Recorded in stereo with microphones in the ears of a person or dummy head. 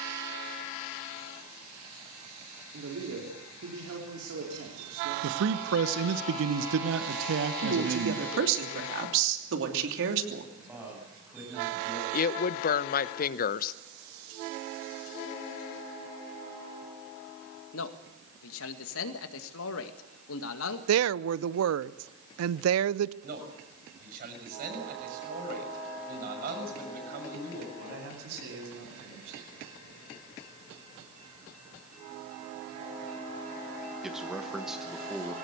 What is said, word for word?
The Free Press, in its beginnings, did not attack as an to the other person, perhaps, the one she cares for. It would burn my fingers. No, we shall descend at a slow rate. There were the words, and there the... No, we shall descend at a slow rate, and our lungs will become new. What I have to say is not finished. Gives reference to the full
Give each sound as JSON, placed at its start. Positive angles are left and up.
{"t": 2.7, "sound": "a man speaking", "side_deg": -75, "distance_m": 4.0}
{"t": 5.2, "sound": "a man speaking", "side_deg": -75, "distance_m": 1.2}
{"t": 7.6, "sound": "a woman speaking", "side_deg": -70, "distance_m": 2.5}
{"t": 10.6, "sound": "a man speaking", "side_deg": -15, "distance_m": 9.5}
{"t": 12.1, "sound": "a woman speaking", "side_deg": 50, "distance_m": 0.8}
{"t": 17.7, "sound": "a man speaking", "side_deg": 80, "distance_m": 1.7}
{"t": 20.9, "sound": "a woman speaking", "side_deg": -80, "distance_m": 0.6}
{"t": 23.2, "sound": "a man speaking", "side_deg": -50, "distance_m": 6.5}
{"t": 27.7, "sound": "a man speaking", "side_deg": -70, "distance_m": 9.5}
{"t": 34.0, "sound": "a man speaking", "side_deg": -5, "distance_m": 1.5}